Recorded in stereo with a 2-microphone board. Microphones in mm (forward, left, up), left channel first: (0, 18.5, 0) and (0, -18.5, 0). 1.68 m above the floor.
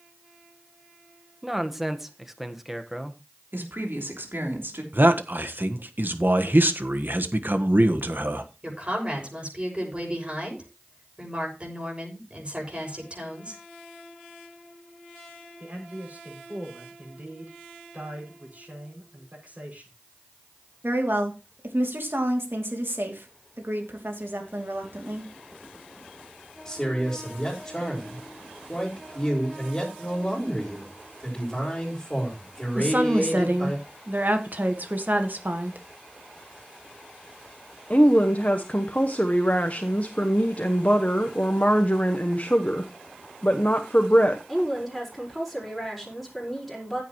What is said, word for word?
Nonsense, exclaimed the Scarecrow. His previous experience stood. That, I think, is why history has become real to her. Your comrades must be a good way behind, remarked the Norman in sarcastic tones. The envious informer, indeed, died with shame and vexation. Very well. If Mister Stallings thinks it is safe, agreed Professor Zeppelin reluctantly. Sirius and yet charming, quite you and yet no longer you, the divine form, irradiated. The sun was setting, by... their appetites were satisfied. England has compulsory rations for meat and butter or margarine and sugar, but not for bread. England has compulsory rations for meat and butter.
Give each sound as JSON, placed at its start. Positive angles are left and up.
{"t": 1.4, "sound": "a man speaking", "side_deg": -5, "distance_m": 1.4}
{"t": 3.5, "sound": "a woman speaking", "side_deg": -75, "distance_m": 3.5}
{"t": 4.9, "sound": "a man speaking", "side_deg": -65, "distance_m": 1.3}
{"t": 8.6, "sound": "a woman speaking", "side_deg": -30, "distance_m": 6.5}
{"t": 15.6, "sound": "a man speaking", "side_deg": -45, "distance_m": 6.5}
{"t": 20.8, "sound": "a woman speaking", "side_deg": -90, "distance_m": 3.0}
{"t": 26.6, "sound": "a man speaking", "side_deg": 15, "distance_m": 5.0}
{"t": 32.8, "sound": "a woman speaking", "side_deg": -55, "distance_m": 1.6}
{"t": 37.9, "sound": "a woman speaking", "side_deg": 40, "distance_m": 1.0}
{"t": 44.5, "sound": "a woman speaking", "side_deg": 0, "distance_m": 5.5}